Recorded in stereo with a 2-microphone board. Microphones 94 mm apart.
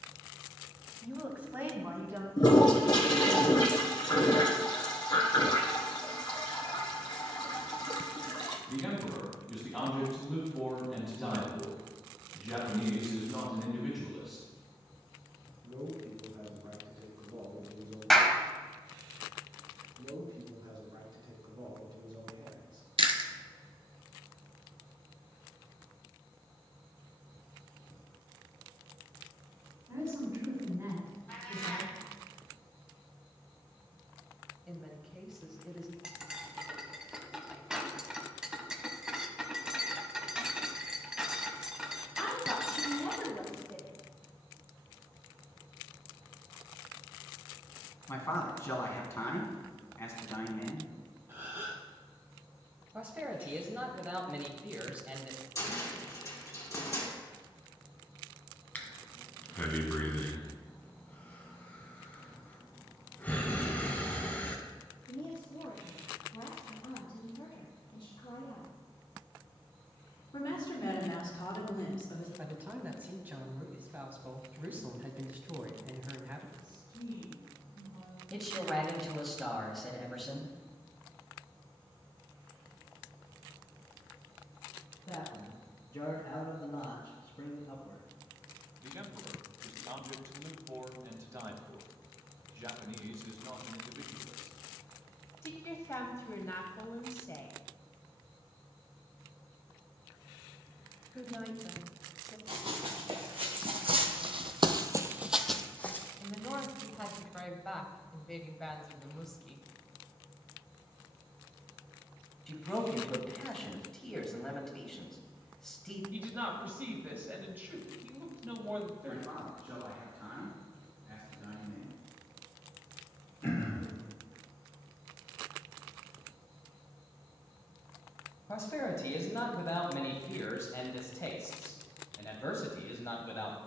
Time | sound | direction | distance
1.0 | a woman speaking | 5° right (ahead or behind) | 1.1 m
2.4 | a toilet flushing | 50° left (ahead or behind) | 1.7 m
8.7 | a man speaking | centre (ahead or behind) | 1.8 m
15.6 | a man speaking | 45° right (ahead or behind) | 1.6 m
18.1 | a clap | 5° left (ahead or behind) | 1.3 m
20.0 | a man speaking | 55° right (ahead or behind) | 2.5 m
23.0 | chewing | 80° right | 0.7 m
29.9 | a woman speaking | 30° right (ahead or behind) | 3.5 m
31.3 | a cat meowing | 20° left (ahead or behind) | 3 m
34.7 | a woman speaking | 5° right (ahead or behind) | 1.1 m
36.0 | cutlery clinking | 10° right (ahead or behind) | 0.8 m
42.2 | a woman speaking | 15° left (ahead or behind) | 2.5 m
48.1 | a man speaking | 30° left (ahead or behind) | 1.7 m
51.3 | a gasp | 25° right (ahead or behind) | 1.5 m
52.9 | a man speaking | 20° right (ahead or behind) | 1.0 m
55.5 | a cupboard door | 35° left (ahead or behind) | 2.5 m
58.8 | breathing | 20° left (ahead or behind) | 1.1 m
65.1 | a woman speaking | 55° left (ahead or behind) | 2 m
70.3 | a woman speaking | 55° left (ahead or behind) | 2.5 m
72.4 | a man speaking | 20° right (ahead or behind) | 1.2 m
76.6 | a woman speaking | 60° right (ahead or behind) | 4 m
78.3 | a man speaking | centre (ahead or behind) | 1.5 m
85.1 | a man speaking | 45° left (ahead or behind) | 1.8 m
88.8 | a man speaking | 35° right (ahead or behind) | 1.0 m
95.4 | a woman speaking | 30° left (ahead or behind) | 1.1 m
101.1 | a woman speaking | centre (ahead or behind) | 1.1 m
102.5 | running footsteps | 65° right (ahead or behind) | 1.9 m
106.2 | a woman speaking | 5° left (ahead or behind) | 1.0 m
112.5 | a man speaking | 5° left (ahead or behind) | 1.4 m
116.1 | a woman speaking | 20° right (ahead or behind) | 1.6 m
119.1 | a man speaking | 20° right (ahead or behind) | 2.5 m
123.4 | throat clearing | 25° left (ahead or behind) | 2 m
128.5 | a man speaking | 30° left (ahead or behind) | 1.1 m